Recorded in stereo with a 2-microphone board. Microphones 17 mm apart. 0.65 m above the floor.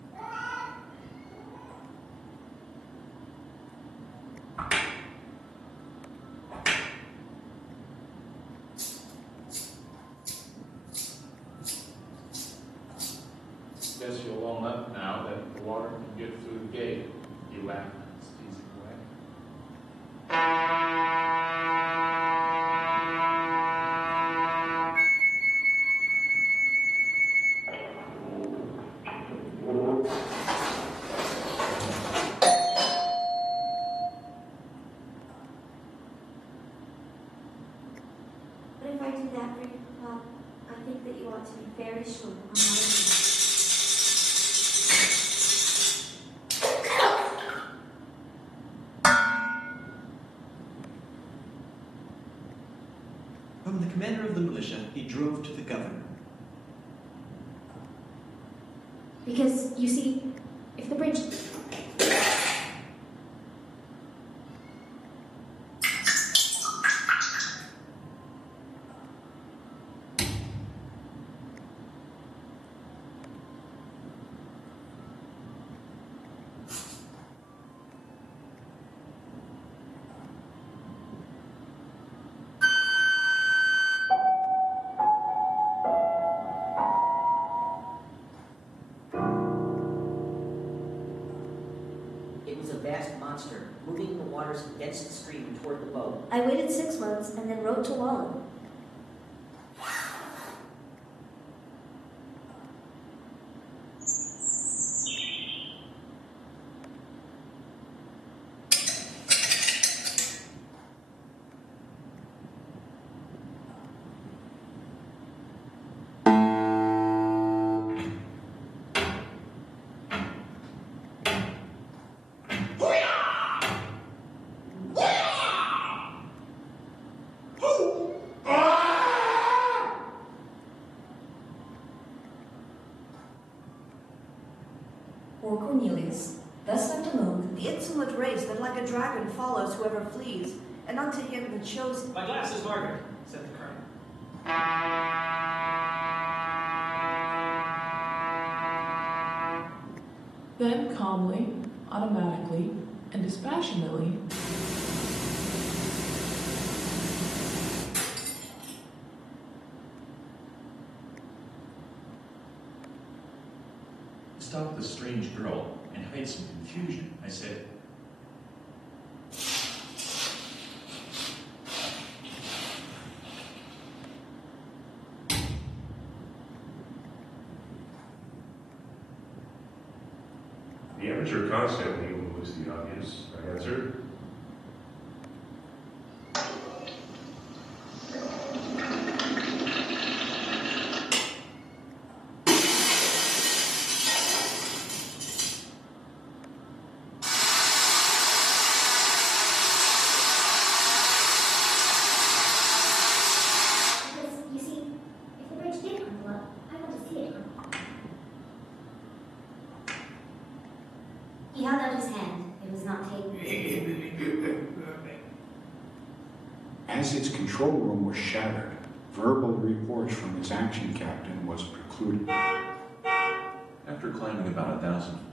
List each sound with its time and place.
0.1 s a cat meowing: 70° right (ahead or behind), 2.0 m
4.6 s a crack: 60° right (ahead or behind), 0.9 m
8.8 s a dropped coin: 40° right (ahead or behind), 1.2 m
14.0 s a man speaking: 60° right (ahead or behind), 1.7 m
20.3 s a trumpet: 5° left (ahead or behind), 0.9 m
24.9 s a flute: 65° right (ahead or behind), 1.7 m
27.7 s a squeak: 70° right (ahead or behind), 1.1 m
30.0 s running footsteps: 55° right (ahead or behind), 1.7 m; by 32.3 s 10° left (ahead or behind), 0.7 m
32.4 s a doorbell: 45° right (ahead or behind), 1.3 m
38.8 s a woman speaking: 65° right (ahead or behind), 2 m
42.5 s a rattle: 70° right (ahead or behind), 1.7 m
44.9 s a clink: 80° right, 1.9 m
46.5 s a splash: 50° right (ahead or behind), 1.4 m
49.0 s dishes clattering: 75° right (ahead or behind), 1.2 m
53.6 s a man speaking: 5° right (ahead or behind), 0.6 m
59.3 s a woman speaking: 30° left (ahead or behind), 0.6 m
61.3 s a pop: 65° right (ahead or behind), 1.2 m
65.8 s dripping: 35° right (ahead or behind), 1.6 m
70.2 s a thud: 20° right (ahead or behind), 0.7 m
76.7 s writing: 55° right (ahead or behind), 1.8 m
82.6 s a flute: centre (ahead or behind), 0.5 m
84.1 s a piano: 55° right (ahead or behind), 2.0 m
89.1 s a piano: 50° right (ahead or behind), 1.8 m
92.5 s a man speaking: 20° right (ahead or behind), 1.0 m
96.3 s a woman speaking: centre (ahead or behind), 0.7 m
98.5 s a zipper: 10° right (ahead or behind), 1.2 m
104.0 s a bird: 10° right (ahead or behind), 1.2 m
108.7 s scissors: 75° right (ahead or behind), 0.6 m
110.2 s hammering: 40° right (ahead or behind), 0.5 m
116.3 s a guitar: 45° right (ahead or behind), 0.7 m
117.9 s a cupboard door: 20° right (ahead or behind), 0.9 m
122.8 s a shout: 35° right (ahead or behind), 0.9 m
128.4 s a scream: 40° right (ahead or behind), 1.5 m
135.4 s a woman speaking: 20° left (ahead or behind), 0.9 m
137.6 s a woman speaking: 20° left (ahead or behind), 0.5 m
142.1 s a man speaking: 50° right (ahead or behind), 1.6 m
144.4 s a trumpet: 10° left (ahead or behind), 0.6 m
150.6 s a woman speaking: 20° right (ahead or behind), 0.6 m
154.3 s a hiss: 25° right (ahead or behind), 1.3 m
157.9 s cutlery clinking: 70° right (ahead or behind), 1.0 m
164.4 s a man speaking: 10° right (ahead or behind), 1.1 m
169.3 s footsteps: 25° left (ahead or behind), 0.8 m; by 174.2 s 75° right (ahead or behind), 3.5 m
175.3 s a thud: 80° right, 1.5 m
181.0 s a man speaking: 65° right (ahead or behind), 1.9 m
186.3 s a toilet flushing: 10° left (ahead or behind), 0.7 m
191.1 s a clap: 60° right (ahead or behind), 1.3 m
192.5 s breaking glass: 40° right (ahead or behind), 1.1 m
197.2 s a drill: 45° right (ahead or behind), 1.5 m
204.0 s a woman speaking: 65° right (ahead or behind), 2 m
207.6 s a crack: 30° right (ahead or behind), 0.5 m
211.5 s a woman speaking: 70° right (ahead or behind), 1.9 m
213.3 s laughter: 25° left (ahead or behind), 0.6 m
216.9 s a man speaking: centre (ahead or behind), 0.6 m
222.3 s an alarm: 10° right (ahead or behind), 1.3 m
223.9 s a man speaking: 15° left (ahead or behind), 0.5 m